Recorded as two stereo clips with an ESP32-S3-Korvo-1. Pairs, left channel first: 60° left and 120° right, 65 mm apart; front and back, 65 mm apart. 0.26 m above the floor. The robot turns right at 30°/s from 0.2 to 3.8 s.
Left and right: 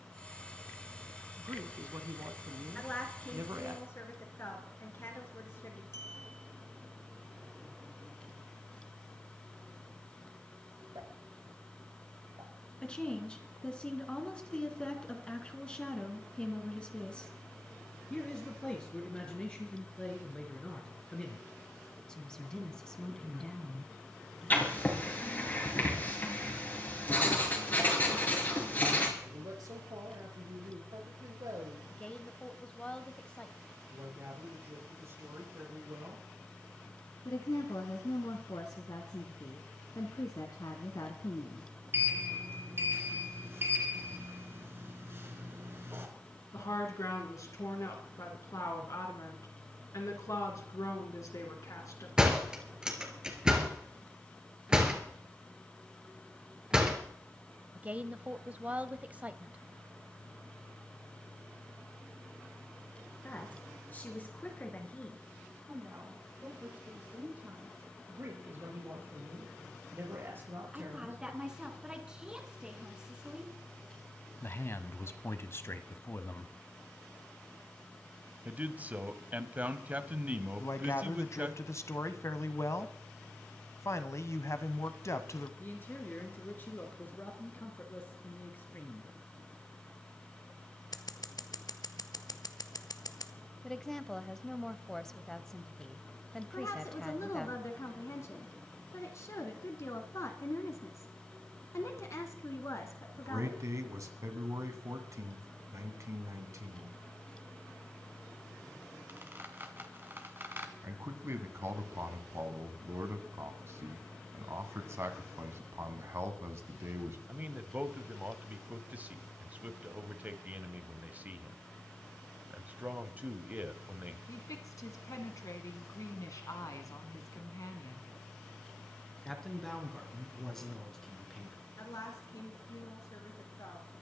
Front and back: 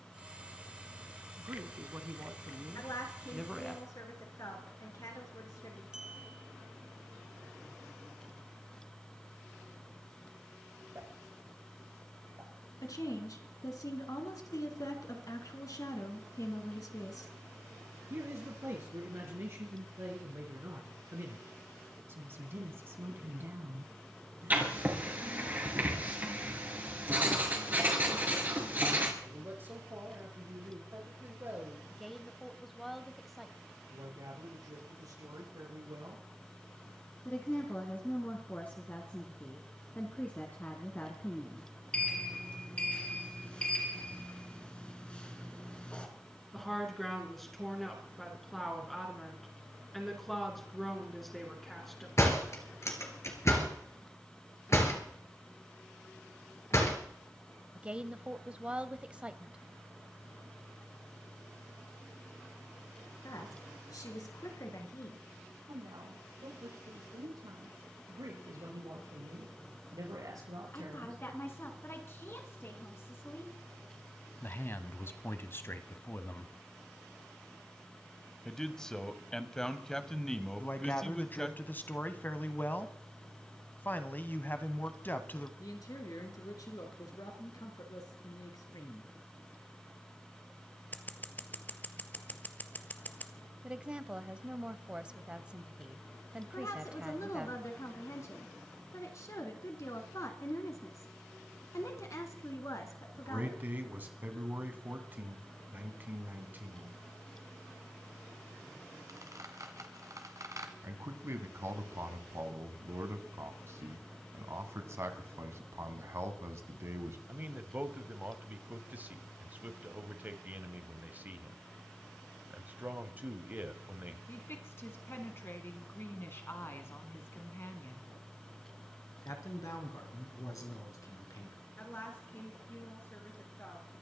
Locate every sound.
1.4 s a man speaking: 150° right, 2.0 m; by 3.8 s 80° right, 2.0 m
2.8 s a woman speaking: 15° right, 4.5 m; by 5.8 s 15° left, 4.5 m
5.9 s a clink: 100° left, 4 m
10.9 s a pop: 130° right, 8 m
12.8 s a woman speaking: 15° right, 3 m
18.1 s a man speaking: 135° left, 3 m
22.1 s a woman speaking: 135° left, 2.5 m
24.5 s writing: 120° left, 4.5 m
29.2 s a man speaking: 130° right, 5 m
31.9 s a woman speaking: 85° left, 1.4 m
33.9 s a man speaking: 165° right, 6.5 m
37.2 s a woman speaking: 60° left, 2.5 m
41.9 s a sliding door: 70° right, 2.5 m
46.5 s a woman speaking: 85° left, 3.5 m
52.2 s a door slam: 45° right, 3 m
57.8 s a woman speaking: 140° right, 1.0 m
63.2 s a woman speaking: straight ahead, 4.5 m
65.7 s a woman speaking: 175° left, 7.5 m
68.1 s a man speaking: 175° right, 6.5 m
70.7 s a woman speaking: 45° right, 3.5 m
74.4 s a man speaking: 35° left, 1.3 m
78.5 s a man speaking: 75° right, 1.3 m
80.6 s a man speaking: 50° left, 1.4 m
85.6 s a man speaking: 5° left, 3.5 m
90.9 s scissors: 60° left, 1.0 m
93.6 s a woman speaking: 130° left, 0.9 m
96.5 s a woman speaking: 25° left, 2.5 m
103.2 s a man speaking: 130° right, 2.5 m
109.1 s a squeak: 170° right, 1.8 m
110.8 s a man speaking: 155° right, 2 m
117.3 s a man speaking: 155° right, 1.3 m
124.3 s a woman speaking: 45° left, 2.5 m
129.2 s a man speaking: 20° right, 3.5 m
131.8 s a woman speaking: 50° left, 5 m